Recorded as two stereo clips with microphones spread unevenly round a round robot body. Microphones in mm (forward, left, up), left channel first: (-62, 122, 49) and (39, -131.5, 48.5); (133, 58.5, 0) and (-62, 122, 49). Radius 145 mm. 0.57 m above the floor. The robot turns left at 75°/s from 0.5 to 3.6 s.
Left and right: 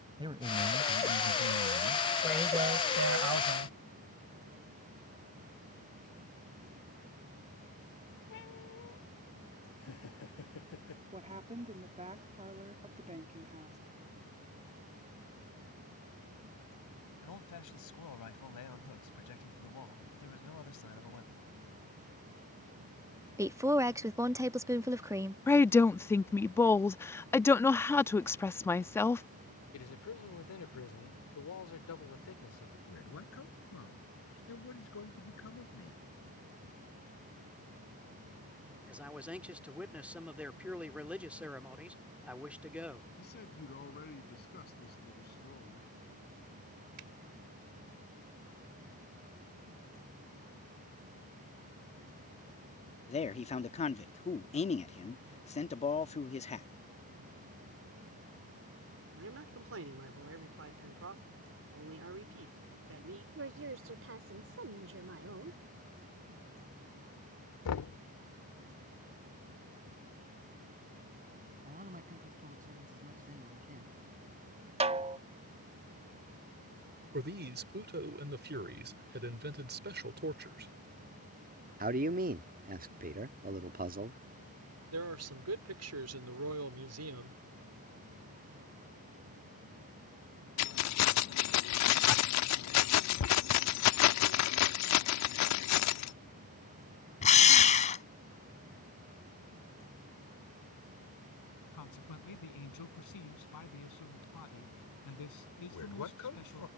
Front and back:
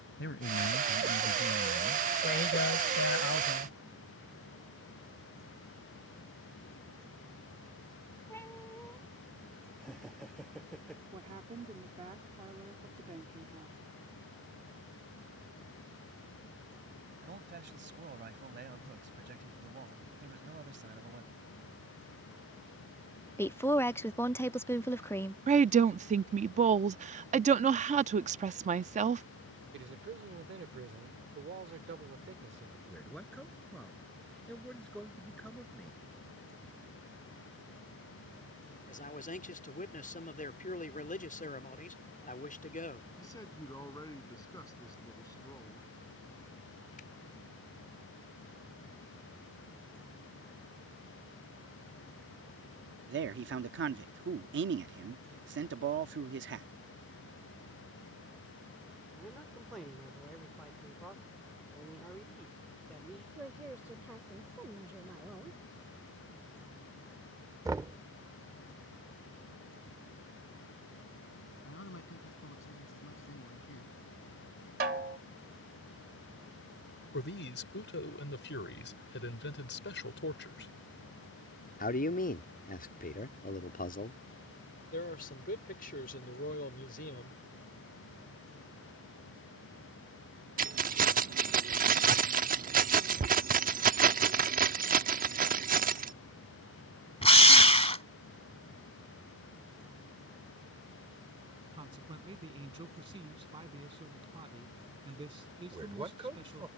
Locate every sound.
0.2 s a man speaking: 5° left; by 2.1 s 115° right
2.2 s a man speaking: 30° left; by 3.7 s 75° right
8.3 s a cat meowing: 60° left
9.8 s laughter: 70° left
11.1 s a woman speaking: 125° right
17.2 s a man speaking: 125° left
23.4 s a woman speaking: straight ahead
25.5 s a woman speaking: 175° left
29.7 s a man speaking: 135° left
32.9 s a man speaking: 70° left
38.9 s a man speaking: 15° left
43.2 s a man speaking: 55° left
47.0 s a finger snap: 75° right
53.1 s a man speaking: 165° left
59.2 s a man speaking: 100° right
63.4 s a woman speaking: 110° right
67.7 s knocking: 85° left
71.6 s a man speaking: 5° right
74.8 s a snare drum: 140° right
77.1 s a man speaking: 20° right
81.8 s a man speaking: 20° right
84.9 s a man speaking: 50° right
90.6 s keys jangling: 105° left
97.2 s a drill: 45° left
101.7 s a man speaking: 95° left
105.7 s a man speaking: 95° left